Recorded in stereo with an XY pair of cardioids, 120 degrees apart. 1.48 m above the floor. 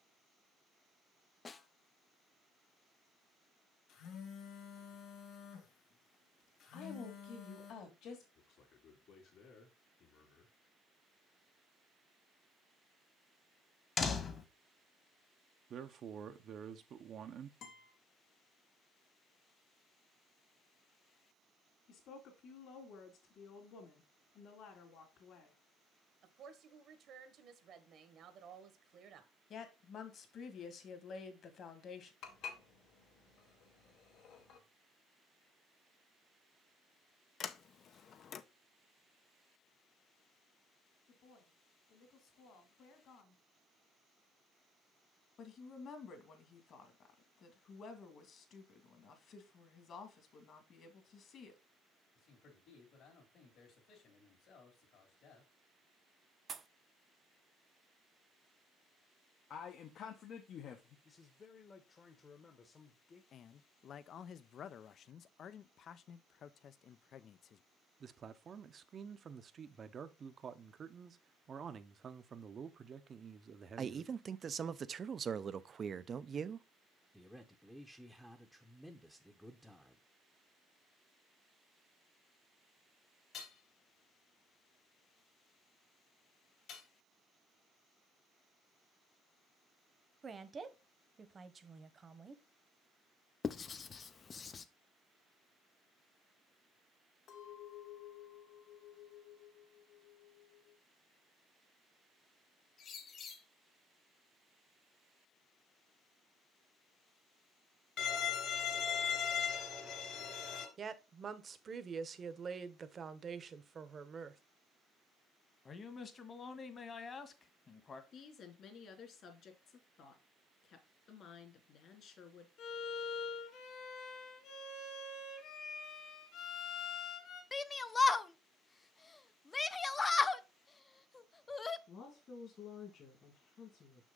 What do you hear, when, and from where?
1.4 s a snare drum: 30° left, 0.6 m
3.9 s a phone buzzing: 60° left, 2.5 m
6.7 s a woman speaking: 70° left, 3 m
8.3 s a man speaking: 60° left, 3 m
14.0 s a door slam: 35° left, 1.5 m
15.7 s a man speaking: 50° right, 0.8 m
17.6 s a guitar: 70° left, 2.5 m
21.9 s a woman speaking: 65° left, 3 m
26.2 s a woman speaking: 60° right, 1.4 m
29.5 s a woman speaking: 55° left, 2 m
32.2 s dishes clattering: 70° left, 2.5 m
37.4 s a sliding door: 50° left, 0.7 m
41.1 s a woman speaking: 65° left, 3 m
45.4 s a woman speaking: 55° left, 2 m
52.1 s a man speaking: 65° left, 3 m
56.5 s a pop: 30° right, 0.8 m
59.5 s a man speaking: 60° left, 1.1 m
61.0 s a man speaking: 35° left, 1.2 m
63.3 s a man speaking: 50° left, 0.6 m
68.0 s a man speaking: 40° right, 0.8 m
73.8 s a man speaking: 35° right, 0.6 m
77.1 s a man speaking: 5° left, 0.9 m
83.3 s hammering: 65° left, 3 m
90.2 s a woman speaking: 30° right, 1.1 m
93.4 s writing: 35° left, 0.7 m
97.3 s a clink: 70° left, 2.5 m
102.8 s a bird: 50° left, 1.9 m
108.0 s a violin: 60° left, 3.5 m
110.8 s a woman speaking: 35° right, 1.0 m
115.7 s a man speaking: 35° left, 1.5 m
118.1 s a woman speaking: 55° left, 2.5 m
122.6 s a violin: 60° left, 3 m
127.5 s a shout: 25° left, 0.8 m
131.9 s a woman speaking: 50° left, 2.0 m